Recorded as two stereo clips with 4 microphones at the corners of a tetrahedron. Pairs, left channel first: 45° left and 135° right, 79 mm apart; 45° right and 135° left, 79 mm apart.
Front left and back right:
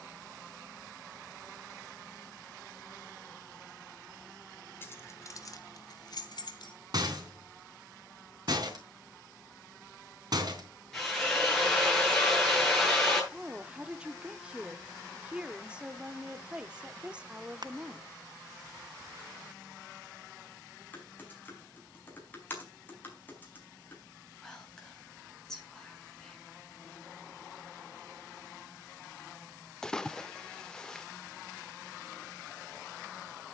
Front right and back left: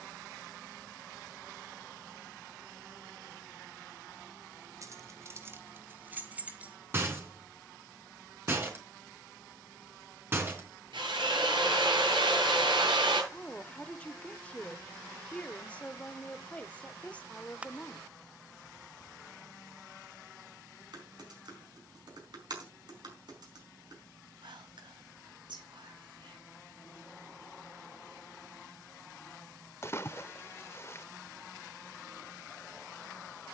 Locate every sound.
4.8 s keys jangling: 100° left, 1.4 m; by 6.7 s 60° left, 2.5 m
6.9 s a rattle: 165° right, 3.5 m
10.9 s a drill: 130° left, 8 m
13.3 s a woman speaking: 85° right, 0.8 m
17.6 s crushing: 155° right, 0.7 m
20.9 s typing on a keyboard: 110° left, 4.5 m
24.4 s whispering: 130° left, 5 m
29.8 s a splash: 30° right, 0.6 m